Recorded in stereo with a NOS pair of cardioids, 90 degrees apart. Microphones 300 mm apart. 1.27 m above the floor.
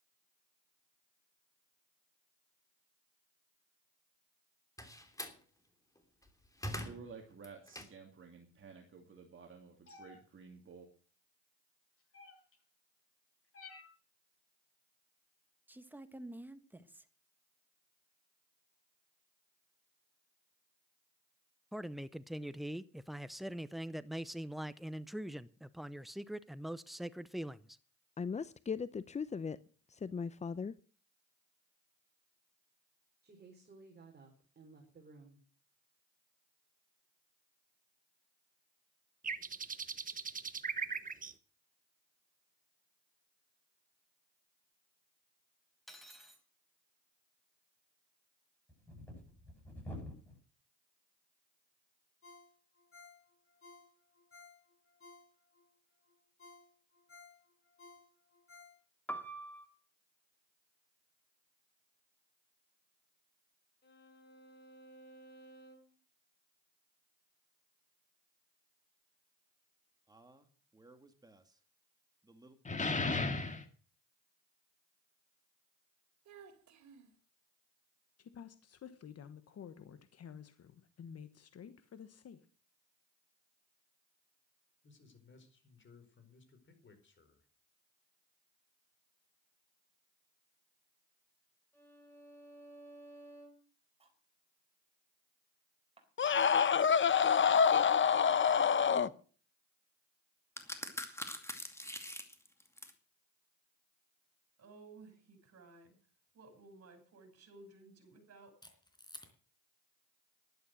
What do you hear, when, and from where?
4.8 s a door slam: 10° left, 3 m
6.8 s a man speaking: 40° right, 2.5 m
9.9 s a cat meowing: 45° left, 8 m
15.7 s a woman speaking: 5° right, 1.6 m
21.7 s a man speaking: straight ahead, 0.6 m
28.2 s a woman speaking: 25° left, 0.5 m
33.2 s a woman speaking: 35° right, 4 m
39.2 s a bird: 30° right, 1.1 m
45.9 s cutlery clinking: straight ahead, 4 m
48.7 s breathing: 5° left, 9.5 m
52.2 s a ringtone: 45° left, 6.5 m
59.1 s a piano: 5° left, 2 m
63.8 s a violin: 35° left, 4 m
70.1 s a man speaking: 15° right, 2.5 m
72.7 s a door slam: 25° left, 2.0 m
76.2 s a child speaking: 70° right, 3 m
78.2 s a woman speaking: 55° left, 1.3 m
84.8 s a man speaking: 40° left, 4.5 m
91.7 s a violin: 5° left, 7.5 m
94.0 s cutlery clinking: 20° right, 4 m
96.2 s a scream: 40° left, 1.0 m
100.6 s a crack: 10° left, 2.5 m
104.6 s a woman speaking: 55° right, 6 m
108.6 s a camera shutter: 15° left, 3.5 m